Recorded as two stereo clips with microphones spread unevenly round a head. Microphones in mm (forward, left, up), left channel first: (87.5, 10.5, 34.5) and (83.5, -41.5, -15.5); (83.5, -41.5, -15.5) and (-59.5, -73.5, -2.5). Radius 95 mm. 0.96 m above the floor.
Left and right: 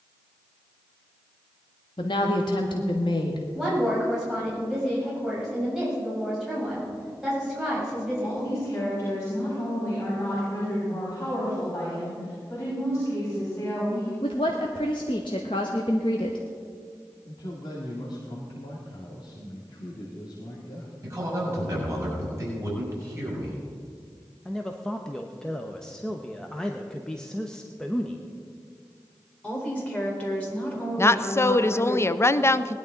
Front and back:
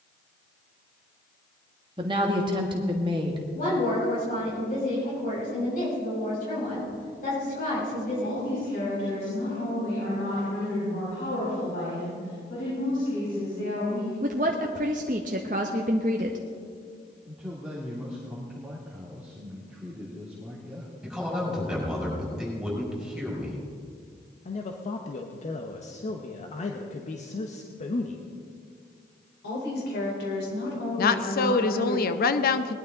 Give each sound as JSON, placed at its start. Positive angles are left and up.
{"t": 2.0, "sound": "a woman speaking", "azimuth_deg": 125, "distance_m": 1.3}
{"t": 3.5, "sound": "a woman speaking", "azimuth_deg": -15, "distance_m": 6.5}
{"t": 8.2, "sound": "a woman speaking", "azimuth_deg": 45, "distance_m": 6.5}
{"t": 14.2, "sound": "a woman speaking", "azimuth_deg": 140, "distance_m": 0.7}
{"t": 17.2, "sound": "a man speaking", "azimuth_deg": 105, "distance_m": 1.8}
{"t": 21.0, "sound": "a man speaking", "azimuth_deg": -80, "distance_m": 6.0}
{"t": 24.4, "sound": "a man speaking", "azimuth_deg": -20, "distance_m": 1.0}
{"t": 29.4, "sound": "a woman speaking", "azimuth_deg": 15, "distance_m": 4.5}
{"t": 31.0, "sound": "a woman speaking", "azimuth_deg": 20, "distance_m": 0.6}